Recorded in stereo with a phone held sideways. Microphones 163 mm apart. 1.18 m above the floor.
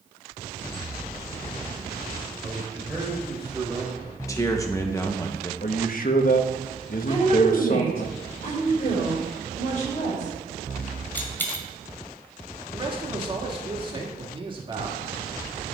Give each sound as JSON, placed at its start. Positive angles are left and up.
{"t": 2.4, "sound": "a man speaking", "side_deg": -10, "distance_m": 5.0}
{"t": 4.2, "sound": "a man speaking", "side_deg": 20, "distance_m": 1.4}
{"t": 5.6, "sound": "a man speaking", "side_deg": 60, "distance_m": 1.1}
{"t": 7.0, "sound": "a woman speaking", "side_deg": 55, "distance_m": 5.0}
{"t": 11.2, "sound": "a dropped coin", "side_deg": 10, "distance_m": 1.6}
{"t": 12.7, "sound": "a man speaking", "side_deg": -30, "distance_m": 1.9}